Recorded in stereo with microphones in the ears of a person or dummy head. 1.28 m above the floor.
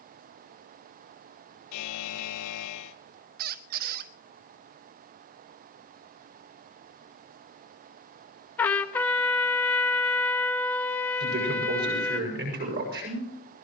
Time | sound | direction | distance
1.7 | a buzzer | 85° left | 0.7 m
3.4 | a squeak | 50° right (ahead or behind) | 0.6 m
8.6 | a trumpet | 10° left (ahead or behind) | 0.8 m
11.2 | a man speaking | 50° right (ahead or behind) | 7 m